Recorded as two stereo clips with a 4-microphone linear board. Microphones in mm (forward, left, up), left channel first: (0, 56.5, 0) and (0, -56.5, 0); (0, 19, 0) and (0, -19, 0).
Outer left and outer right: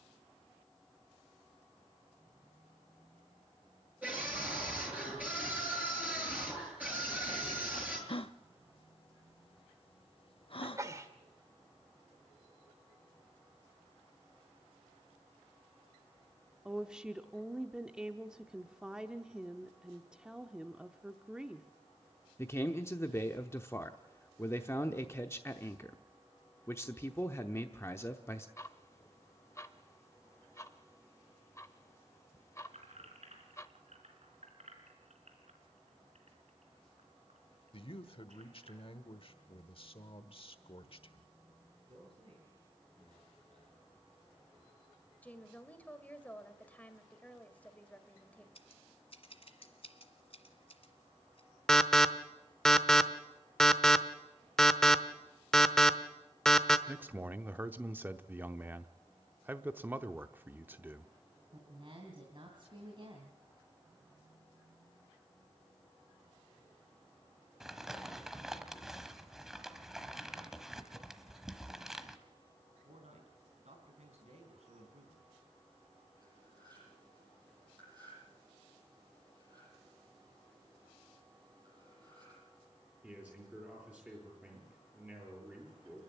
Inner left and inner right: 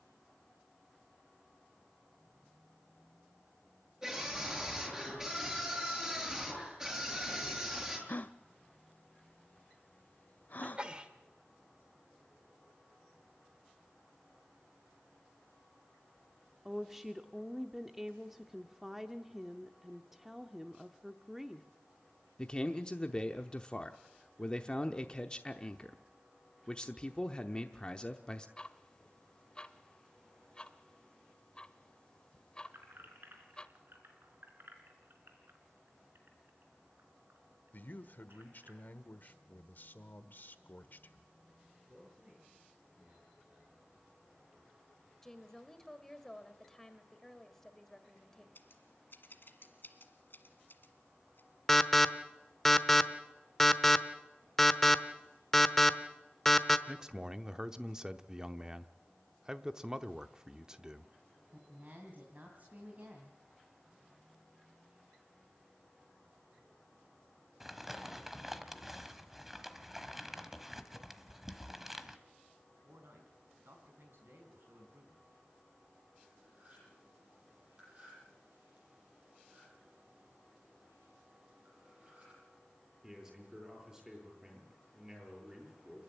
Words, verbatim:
Oh, if she'd only been able to confide in him and tell him of her grief. They came into the bay of Dhofar, where they found a ketch at anchor, which the people had made prize of by The youth had reached an anguish where the sobs scorched him. Jane was only twelve years old at the time of the earliest of these representations. Next morning, the herdsman said to the young man, "I've got some other work for you to do." But the man did not swing again. He has anchored off his favorite bank, a narrow reef with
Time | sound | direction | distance
4.0 | a scream | 15° right (ahead or behind) | 7.5 m
8.1 | a gasp | 50° left (ahead or behind) | 0.6 m
10.6 | a sneeze | 30° right (ahead or behind) | 1.8 m
16.6 | a woman speaking | 5° right (ahead or behind) | 0.7 m
22.4 | a man speaking | 25° left (ahead or behind) | 0.8 m
28.6 | ticking | 25° left (ahead or behind) | 0.7 m
32.7 | keys jangling | 85° right | 3.5 m
37.7 | a man speaking | 55° left (ahead or behind) | 1.3 m
41.9 | a man speaking | 45° right (ahead or behind) | 9.5 m
45.2 | a woman speaking | 15° left (ahead or behind) | 1.7 m
48.5 | scissors | 60° left (ahead or behind) | 1.6 m
51.7 | an alarm | 5° left (ahead or behind) | 0.8 m
56.9 | a man speaking | 15° right (ahead or behind) | 0.7 m
61.5 | a woman speaking | 45° right (ahead or behind) | 3 m
67.6 | crumpling | 5° right (ahead or behind) | 1.1 m
72.8 | a man speaking | 75° right (ahead or behind) | 5.5 m
76.2 | cutlery clinking | 40° right (ahead or behind) | 8 m
83.0 | a man speaking | 15° right (ahead or behind) | 8 m